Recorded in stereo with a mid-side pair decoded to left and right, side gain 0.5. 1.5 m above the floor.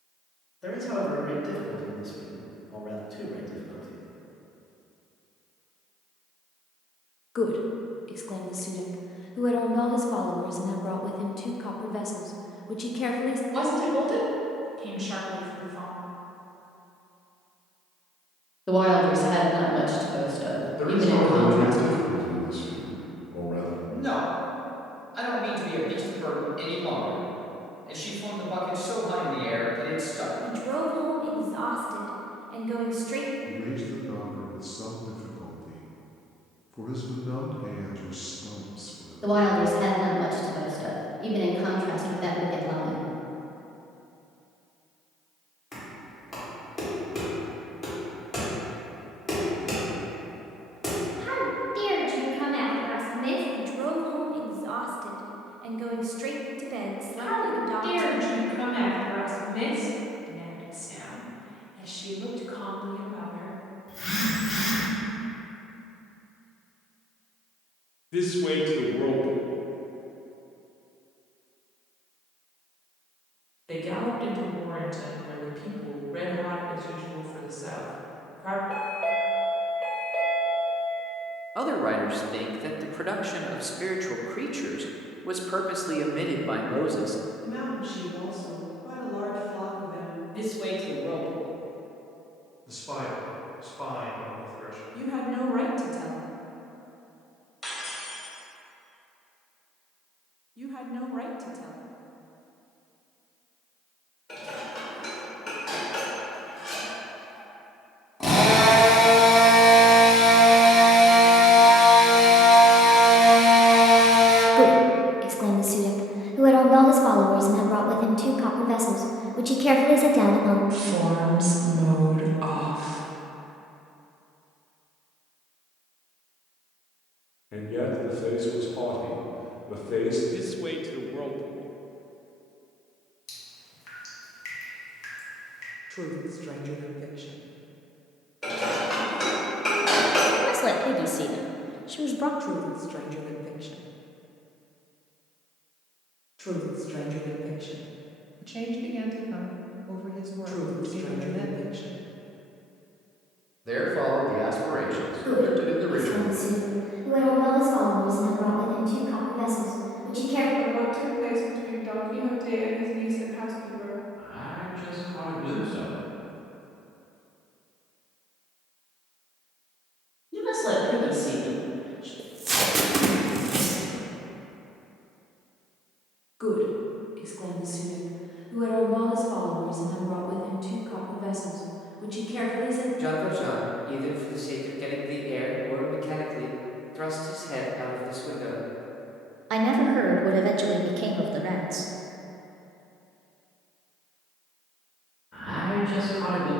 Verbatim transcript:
There is, however, a great difficulty in this view, or rather two great difficulties. "Good," exclaimed the student, who had armed all his followers and had brought with him two copper vessels, which he carefully— "Wasn't it bolted?" came sharply from the farm. The Wilders had not much to boast of, there even in contrast to— or rather— "No, I don't mean to be a beast of burden any longer." And she flung the bucket so high in the air that it stuck. We drove home exhausted, and going straight— He raised the knocker with some difficulty, for his benumbed hands were stumps. The Wilders had not much to boast of, even in contrast with that wicked lion. "How dared you come after us, miss?" We drove home exhausted, and going straight to bed, slept like a dog. "How dared you come after us, miss?" demanded Sam, as she looked calmly about her. "This way to the whirlpool." They galloped into Warrenton, where the people, red hot as usual for the South, crowded. Other writers think that the production of spiritual creatures was purposely omitted by Moses. The mountain sheep also, quite a large flock of them. This way to the whirlpool. The spider, spying on the threshold. You had no right to tell. You had no right to tell. Which he carefully set down upon forms mode off. And yet the face was haughty, the face this way to the whirlpool. Truth stranger than fiction. Let's let Peggy see them. She was brought truth stranger than fiction. Truth stranger than fiction. Change began to come over his work. Truth stranger than fiction. There followed the aspirations printed in the ritual. Who had all his followers and had brought with him two copper vessels, which he carried. What took place between Don Quixote and his niece and housekeeper? I just caught a glimpse of it. You must let Peggy see them. Good, exclaimed the student, who had armed all his followers and had brought with him two copper vessels, which he carefully said, Jean Valjean, either for the sake of getting the air or mechanically, thrust his head out of this window. I never heard what eventually became of the rats. I just caught a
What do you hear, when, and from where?
0.6 s a man speaking: 30° left, 1.6 m
7.3 s a woman speaking: 50° left, 0.6 m
13.5 s a woman speaking: 15° right, 1.1 m
18.7 s a woman speaking: 20° left, 1.1 m
20.8 s a man speaking: 70° left, 0.9 m
23.9 s a man speaking: straight ahead, 1.9 m
30.4 s a woman speaking: 50° right, 0.6 m
33.5 s a man speaking: 15° left, 0.6 m
39.2 s a woman speaking: 15° left, 1.4 m
45.7 s knocking: 25° left, 1.7 m
51.2 s a woman speaking: 5° right, 0.8 m
53.5 s a woman speaking: 60° right, 0.6 m
57.2 s a woman speaking: 40° left, 1.6 m
63.9 s a phone buzzing: 40° left, 1.1 m
68.1 s a man speaking: 65° left, 0.7 m
73.7 s a woman speaking: 5° left, 1.6 m
78.7 s a chime: 10° right, 1.1 m
81.5 s a man speaking: 10° right, 0.6 m
87.4 s a woman speaking: 50° left, 1.3 m
90.3 s a man speaking: 20° left, 1.1 m
92.7 s a man speaking: 10° left, 2.0 m
94.9 s a woman speaking: straight ahead, 1.1 m
97.6 s cutlery clinking: 5° left, 1.9 m
100.6 s a woman speaking: 5° right, 0.7 m
104.3 s dishes clattering: 35° left, 1.5 m
108.2 s a drill: 25° left, 1.2 m
114.6 s a woman speaking: 15° left, 0.6 m
120.7 s a woman speaking: 60° right, 0.6 m
127.5 s a man speaking: 55° left, 0.9 m
130.3 s a man speaking: straight ahead, 0.5 m
133.3 s dripping: 65° left, 1.2 m
135.9 s a woman speaking: 15° right, 0.9 m
138.4 s dishes clattering: 5° left, 1.8 m
140.3 s a woman speaking: 30° left, 0.5 m
142.4 s a woman speaking: 20° left, 0.7 m
146.4 s a woman speaking: 20° left, 1.2 m
148.4 s a woman speaking: 20° right, 1.1 m
150.5 s a woman speaking: straight ahead, 1.1 m
153.7 s a man speaking: 10° right, 1.1 m
155.2 s a woman speaking: 30° left, 1.5 m
160.6 s a woman speaking: 5° left, 2.0 m
164.2 s a man speaking: 30° left, 2.0 m
170.3 s a woman speaking: 25° left, 1.8 m
172.2 s tape being pulled: 30° right, 0.6 m
176.4 s a woman speaking: 30° left, 1.4 m
183.0 s a man speaking: 40° left, 1.1 m
189.5 s a woman speaking: 70° right, 0.5 m
195.3 s a man speaking: 35° left, 1.4 m